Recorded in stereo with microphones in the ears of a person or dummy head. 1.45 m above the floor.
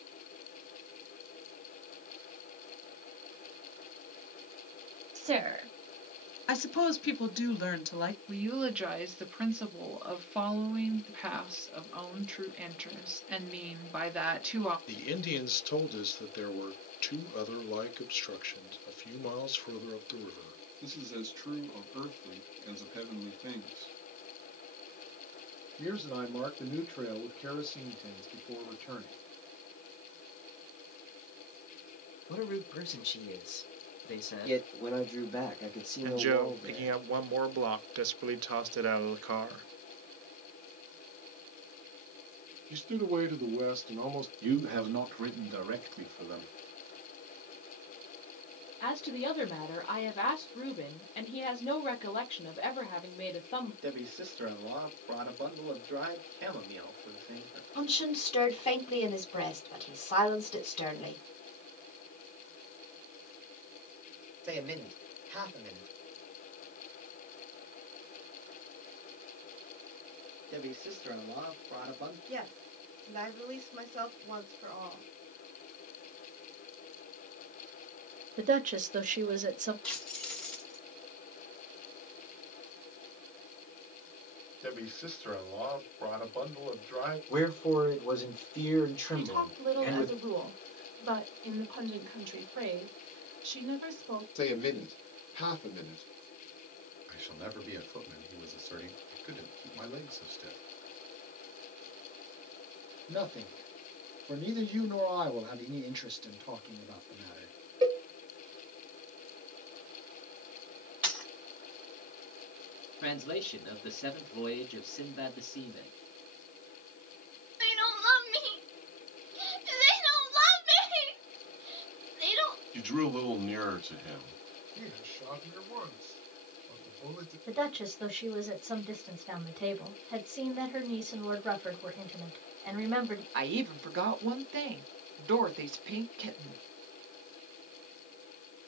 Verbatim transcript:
Sir. I suppose people do learn to like. We eulogize the principle of following the paths of own true interests, and mean by that too often. The Indians told us that there were two other like obstructions a few miles further up the river. This is as true of earthly as of heavenly things. Mears and I marked the new trail with kerosene tins before returning. What a rude person she is, they said. Yet when I drew back, I could see and no Joe, wall there. Picking up one more block, desperately tossed it out of the car. You stood away to the west and almost... You have not written directly for them. As to the other matter, I have asked Reuben, and he has no recollection of ever having made a thumb... Debbie's sister-in-law brought a bundle of dried chamomile for the finger. Unction stirred faintly in his breast, but he silenced it sternly. Say a minute, half a minute. Debbie's sister-in-law brought a bundle... Yes, and I've released myself once for all. The Duchess, though she was at some... Debbie's sister-in-law brought a bundle of dry... Wherefore it was in fear and trembling. She talked little and as with... a rule, but in the pungent country phrase, she never spoke... Say a minute, half a minute. I shall never be a footman, he was asserting. I couldn't keep my legs so stiff. Nothing, for neither you nor I will have any interest in talking about the matter. Translation of the Seventh Voyage of Sinbad the Seaman. They don't love me! They don't love me! They don't... You drew a little nearer to him. He has shot her once, but the bullet... The Duchess, though she was at some distance down the table, had seen that her niece and Lord Rufford were intimate, and remembered... I even forgot one thing. Dorothy's pink kitten.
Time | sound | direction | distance
5.2 | a woman speaking | 30° right (ahead or behind) | 0.5 m
6.5 | a woman speaking | 60° left (ahead or behind) | 0.8 m
8.3 | a woman speaking | 10° right (ahead or behind) | 0.9 m
14.9 | a man speaking | 45° left (ahead or behind) | 0.7 m
20.8 | a man speaking | 20° right (ahead or behind) | 1.0 m
25.8 | a man speaking | 5° right (ahead or behind) | 0.8 m
32.3 | a man speaking | 55° left (ahead or behind) | 0.6 m
34.4 | a man speaking | 15° left (ahead or behind) | 0.9 m
36.0 | a man speaking | 70° right (ahead or behind) | 0.5 m
42.7 | a man speaking | 40° right (ahead or behind) | 0.7 m
44.4 | a man speaking | 65° right (ahead or behind) | 0.8 m
48.8 | a woman speaking | 35° left (ahead or behind) | 0.6 m
53.8 | a man speaking | 65° right (ahead or behind) | 1.0 m
57.8 | a woman speaking | 35° left (ahead or behind) | 1.2 m
64.4 | a man speaking | 10° right (ahead or behind) | 1.6 m
70.5 | a man speaking | 55° right (ahead or behind) | 1.0 m
72.3 | a woman speaking | 40° right (ahead or behind) | 1.3 m
78.4 | a woman speaking | 35° right (ahead or behind) | 0.5 m
79.8 | keys jangling | centre (ahead or behind) | 1.0 m
84.6 | a man speaking | 10° right (ahead or behind) | 1.8 m
87.3 | a man speaking | 5° left (ahead or behind) | 1.3 m
89.2 | a woman speaking | 70° right (ahead or behind) | 1.1 m
94.3 | a man speaking | 30° left (ahead or behind) | 0.8 m
97.1 | a man speaking | 15° right (ahead or behind) | 1.6 m
103.1 | a man speaking | 30° right (ahead or behind) | 1.6 m
107.8 | a cowbell | 30° right (ahead or behind) | 1.0 m
111.0 | a dropped coin | 15° right (ahead or behind) | 1.9 m
113.0 | a man speaking | 55° left (ahead or behind) | 1.2 m
117.6 | crying | 15° right (ahead or behind) | 1.4 m
122.7 | a man speaking | 5° right (ahead or behind) | 1.6 m
124.8 | a man speaking | 15° right (ahead or behind) | 1.8 m
127.5 | a woman speaking | 15° right (ahead or behind) | 1.8 m
133.3 | a woman speaking | 60° right (ahead or behind) | 0.8 m